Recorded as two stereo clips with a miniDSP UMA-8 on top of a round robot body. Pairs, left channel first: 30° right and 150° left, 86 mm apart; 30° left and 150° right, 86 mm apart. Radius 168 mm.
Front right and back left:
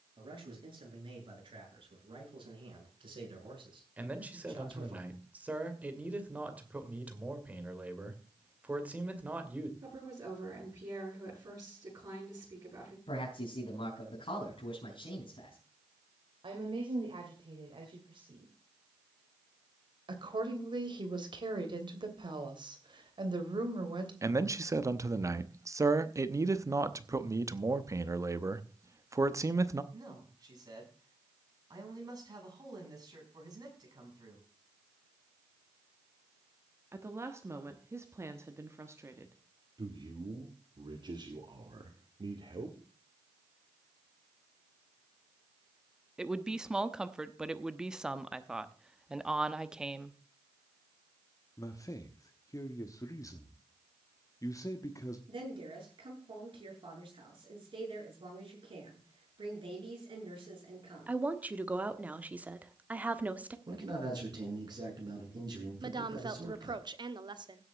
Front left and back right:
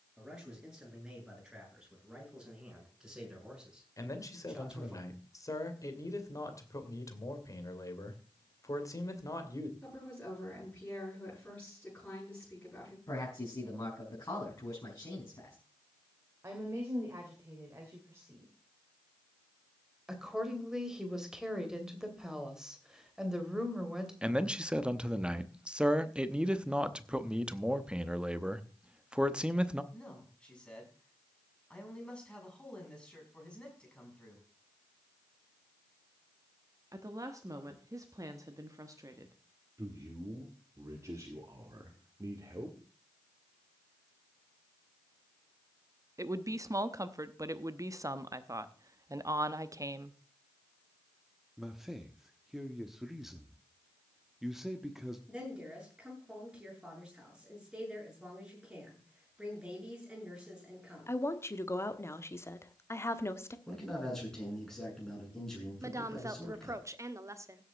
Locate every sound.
0.2 s a man speaking: 130° left, 8.5 m
4.0 s a man speaking: 80° left, 2.5 m
9.8 s a woman speaking: 105° left, 10 m
13.1 s a man speaking: 25° right, 5 m
16.4 s a woman speaking: 150° left, 3 m
20.1 s a woman speaking: 125° left, 3 m
24.2 s a man speaking: 135° left, 1.1 m
29.9 s a man speaking: 110° left, 6 m
36.9 s a woman speaking: 170° right, 1.5 m
39.8 s a man speaking: 160° left, 2 m
46.2 s a woman speaking: 130° right, 1.1 m
51.6 s a man speaking: 65° right, 1.3 m
55.3 s a woman speaking: 130° left, 8.5 m
61.1 s a woman speaking: 80° left, 1.5 m
63.7 s a man speaking: 115° left, 8 m
65.8 s a woman speaking: 160° left, 1.5 m